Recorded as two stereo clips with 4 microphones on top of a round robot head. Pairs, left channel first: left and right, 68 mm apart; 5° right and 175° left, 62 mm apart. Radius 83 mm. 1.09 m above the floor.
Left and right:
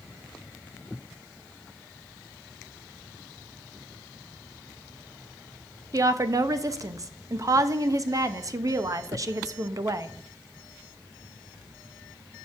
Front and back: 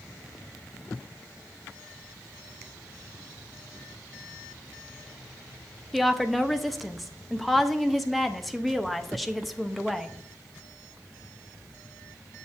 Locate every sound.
5.9 s a woman speaking: 95° right, 0.6 m